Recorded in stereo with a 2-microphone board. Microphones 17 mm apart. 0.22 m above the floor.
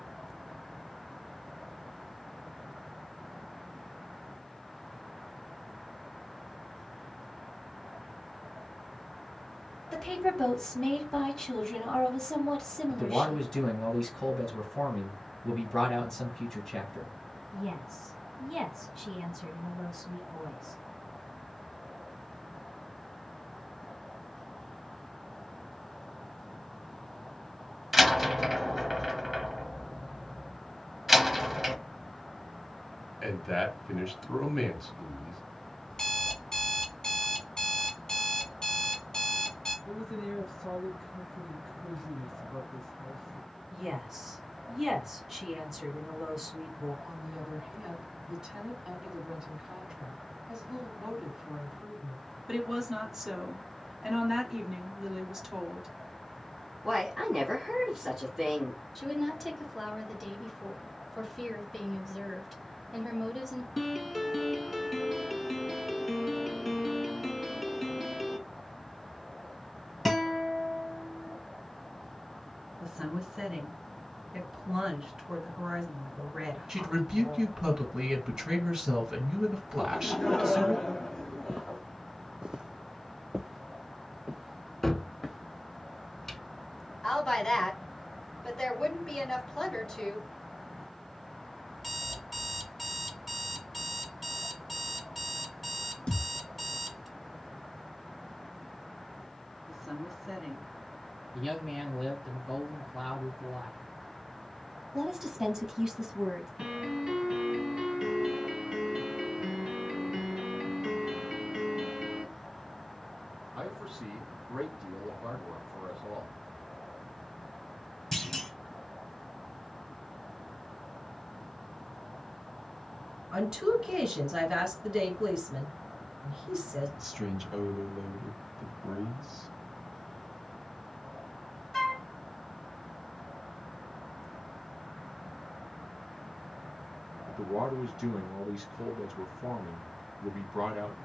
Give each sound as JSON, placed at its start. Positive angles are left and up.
{"t": 9.9, "sound": "a woman speaking", "side_deg": 20, "distance_m": 1.0}
{"t": 12.9, "sound": "a man speaking", "side_deg": 30, "distance_m": 1.8}
{"t": 17.5, "sound": "a woman speaking", "side_deg": 20, "distance_m": 1.5}
{"t": 27.9, "sound": "a door slam", "side_deg": -15, "distance_m": 0.6}
{"t": 33.2, "sound": "a man speaking", "side_deg": 15, "distance_m": 1.0}
{"t": 35.9, "sound": "an alarm clock", "side_deg": 50, "distance_m": 0.9}
{"t": 39.9, "sound": "a man speaking", "side_deg": 30, "distance_m": 1.7}
{"t": 43.7, "sound": "a woman speaking", "side_deg": -15, "distance_m": 2.0}
{"t": 47.0, "sound": "a woman speaking", "side_deg": -45, "distance_m": 2.0}
{"t": 52.5, "sound": "a woman speaking", "side_deg": -30, "distance_m": 1.3}
{"t": 56.8, "sound": "a woman speaking", "side_deg": -5, "distance_m": 1.7}
{"t": 59.0, "sound": "a woman speaking", "side_deg": 5, "distance_m": 1.5}
{"t": 63.8, "sound": "a piano", "side_deg": 0, "distance_m": 0.7}
{"t": 70.0, "sound": "a guitar", "side_deg": -5, "distance_m": 1.6}
{"t": 72.8, "sound": "a woman speaking", "side_deg": -50, "distance_m": 2.0}
{"t": 76.7, "sound": "a woman speaking", "side_deg": -45, "distance_m": 2.0}
{"t": 79.8, "sound": "laughter", "side_deg": 25, "distance_m": 1.1}
{"t": 81.5, "sound": "footsteps", "side_deg": -50, "distance_m": 0.7}
{"t": 84.8, "sound": "a cupboard door", "side_deg": 15, "distance_m": 0.7}
{"t": 87.0, "sound": "a woman speaking", "side_deg": 30, "distance_m": 1.0}
{"t": 91.8, "sound": "an alarm clock", "side_deg": 0, "distance_m": 1.2}
{"t": 96.1, "sound": "a thud", "side_deg": 70, "distance_m": 0.9}
{"t": 99.7, "sound": "a woman speaking", "side_deg": -15, "distance_m": 1.5}
{"t": 101.3, "sound": "a man speaking", "side_deg": 10, "distance_m": 1.5}
{"t": 104.9, "sound": "a woman speaking", "side_deg": -25, "distance_m": 1.2}
{"t": 106.6, "sound": "a piano", "side_deg": -50, "distance_m": 2.0}
{"t": 113.5, "sound": "a man speaking", "side_deg": -40, "distance_m": 1.4}
{"t": 118.1, "sound": "a clunk", "side_deg": 20, "distance_m": 0.9}
{"t": 123.3, "sound": "a woman speaking", "side_deg": -45, "distance_m": 2.0}
{"t": 127.0, "sound": "a man speaking", "side_deg": -20, "distance_m": 1.0}
{"t": 131.7, "sound": "a flute", "side_deg": 15, "distance_m": 0.7}
{"t": 137.3, "sound": "a man speaking", "side_deg": -25, "distance_m": 1.0}